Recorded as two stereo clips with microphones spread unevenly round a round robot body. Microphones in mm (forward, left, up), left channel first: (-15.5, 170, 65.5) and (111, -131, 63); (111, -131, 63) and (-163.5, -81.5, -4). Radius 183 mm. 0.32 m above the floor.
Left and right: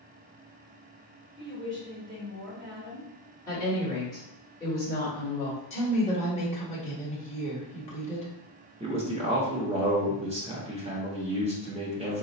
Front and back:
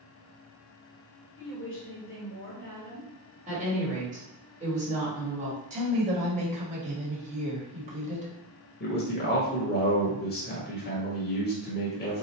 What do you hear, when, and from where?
1.4 s a woman speaking: 50° right, 1.7 m
3.5 s a woman speaking: 175° right, 1.6 m
5.7 s a woman speaking: 170° left, 1.4 m
8.8 s a man speaking: 40° right, 0.9 m